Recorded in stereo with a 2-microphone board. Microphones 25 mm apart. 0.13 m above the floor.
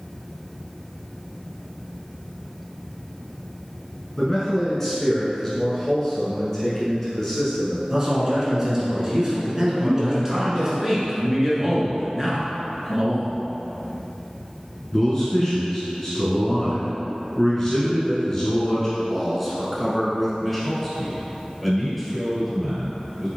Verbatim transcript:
The methylated spirit is more wholesome when taken into the system. Thus all judgment tends towards you, and upon judgment time to think when we get home. Now, come along. Those fishes, still alive, were exhibited at the zoological walls are covered with Michalski, a neat field of man with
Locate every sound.
4.2 s a man speaking: 15° left (ahead or behind), 1.1 m
7.9 s a man speaking: 25° right (ahead or behind), 1.4 m
9.8 s a man speaking: 20° right (ahead or behind), 1.3 m
14.9 s a man speaking: 10° left (ahead or behind), 1.1 m
19.0 s a man speaking: centre (ahead or behind), 1.1 m
20.4 s a man speaking: 5° left (ahead or behind), 1.9 m